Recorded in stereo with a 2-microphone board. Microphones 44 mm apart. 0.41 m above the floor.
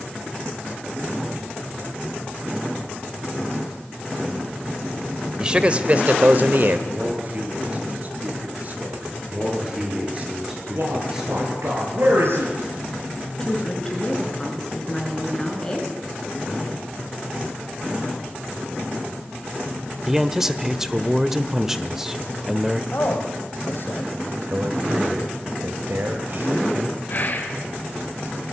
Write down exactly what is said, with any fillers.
He shook his fist at those in the air. Where is he? We're going to read it on this money now, eh? He anticipates rewards and punishments, and learn. Oh, okay. Going through. Is there?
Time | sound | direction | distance
5.4 | a man speaking | 20° right (ahead or behind) | 1.5 m
6.9 | a man speaking | 40° right (ahead or behind) | 5.5 m
9.3 | a man speaking | 15° right (ahead or behind) | 8.5 m
10.7 | a man speaking | 70° right (ahead or behind) | 8 m
13.4 | a woman speaking | 10° left (ahead or behind) | 5.5 m
20.1 | a man speaking | 10° right (ahead or behind) | 1.2 m
22.9 | a man speaking | 55° left (ahead or behind) | 1.9 m
24.5 | a man speaking | 55° right (ahead or behind) | 1.9 m
27.1 | whispering | 45° left (ahead or behind) | 3.5 m